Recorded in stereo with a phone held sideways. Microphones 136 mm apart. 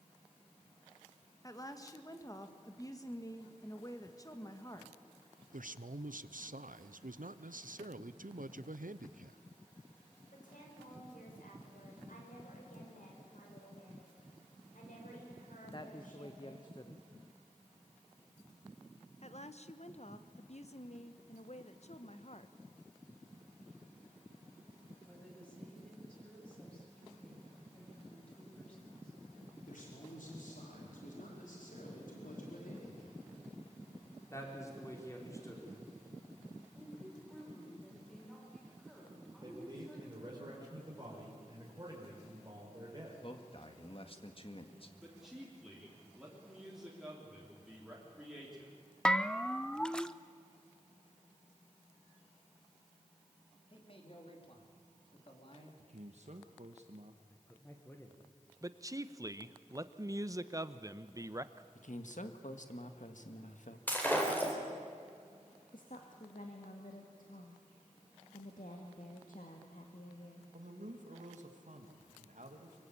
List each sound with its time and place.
1.4 s a woman speaking: 25° left (ahead or behind), 1.9 m
5.5 s a man speaking: 80° right, 0.8 m
10.3 s a woman speaking: 75° left (ahead or behind), 6.5 m
15.7 s a man speaking: 35° left (ahead or behind), 0.9 m
19.2 s a woman speaking: 55° left (ahead or behind), 1.2 m
25.0 s a woman speaking: 10° left (ahead or behind), 8 m
29.7 s a man speaking: 75° left (ahead or behind), 5 m
34.3 s a man speaking: 20° left (ahead or behind), 4.5 m
36.7 s a woman speaking: 5° left (ahead or behind), 6.5 m
39.4 s a man speaking: 30° right (ahead or behind), 5 m
43.2 s a man speaking: 45° left (ahead or behind), 2 m
45.0 s a man speaking: 5° right (ahead or behind), 4 m
49.0 s a bell: 5° left (ahead or behind), 0.6 m
53.7 s a man speaking: 45° left (ahead or behind), 4 m
55.8 s a man speaking: 55° right (ahead or behind), 1.3 m
57.3 s a man speaking: 20° left (ahead or behind), 1.7 m
58.6 s a man speaking: 25° right (ahead or behind), 0.9 m
61.8 s a man speaking: 65° left (ahead or behind), 1.7 m
63.9 s breaking glass: 10° left (ahead or behind), 4.5 m
65.7 s a woman speaking: 75° left (ahead or behind), 2 m
70.5 s a man speaking: 65° right (ahead or behind), 2.5 m